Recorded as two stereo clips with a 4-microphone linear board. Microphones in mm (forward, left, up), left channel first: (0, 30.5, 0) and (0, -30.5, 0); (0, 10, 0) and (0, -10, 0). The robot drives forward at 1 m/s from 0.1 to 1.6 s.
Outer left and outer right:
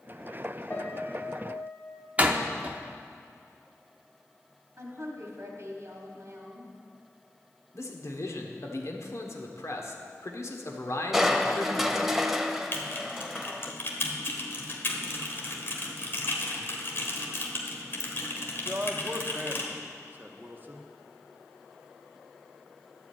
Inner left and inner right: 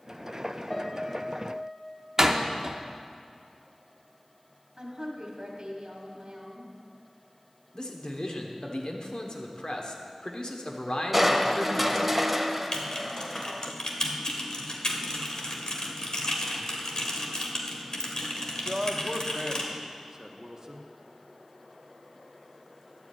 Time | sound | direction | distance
0.7 | a piano | 40° left (ahead or behind) | 1.5 m
2.2 | a door slam | 25° right (ahead or behind) | 0.6 m
4.8 | a woman speaking | 50° right (ahead or behind) | 1.3 m
7.7 | a man speaking | 55° left (ahead or behind) | 1.3 m
11.1 | crushing | 5° right (ahead or behind) | 0.6 m
12.7 | typing on a keyboard | 40° left (ahead or behind) | 1.3 m
18.6 | a man speaking | 35° right (ahead or behind) | 0.8 m